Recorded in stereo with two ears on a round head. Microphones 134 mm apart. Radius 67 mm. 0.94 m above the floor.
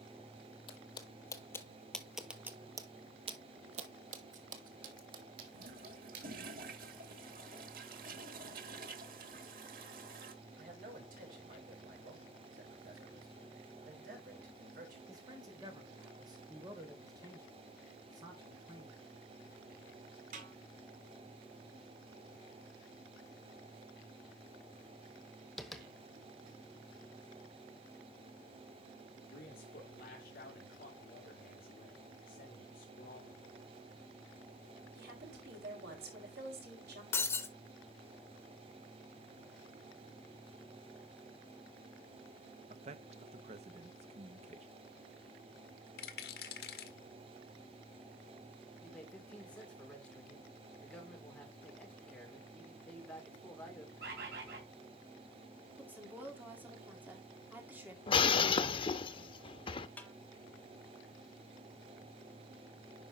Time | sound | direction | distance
0.7 | footsteps | 35° left (ahead or behind) | 1.4 m
5.5 | a toilet flushing | 60° right (ahead or behind) | 1.1 m
10.6 | a man speaking | 65° right (ahead or behind) | 5 m
15.1 | a man speaking | 25° right (ahead or behind) | 3.5 m
20.3 | a snare drum | 60° right (ahead or behind) | 4 m
25.6 | tapping | centre (ahead or behind) | 0.9 m
29.3 | a man speaking | 65° left (ahead or behind) | 3 m
35.0 | a woman speaking | 80° right | 6.5 m
37.1 | breaking glass | 20° left (ahead or behind) | 1.0 m
42.7 | a man speaking | 45° right (ahead or behind) | 0.8 m
46.0 | a rattle | 75° left (ahead or behind) | 1.2 m
48.8 | a man speaking | 10° left (ahead or behind) | 3 m
54.0 | a bird | 75° right (ahead or behind) | 3 m
55.8 | a woman speaking | 15° right (ahead or behind) | 1.9 m
58.1 | breaking glass | 35° left (ahead or behind) | 0.6 m
60.0 | a snare drum | 10° left (ahead or behind) | 1.1 m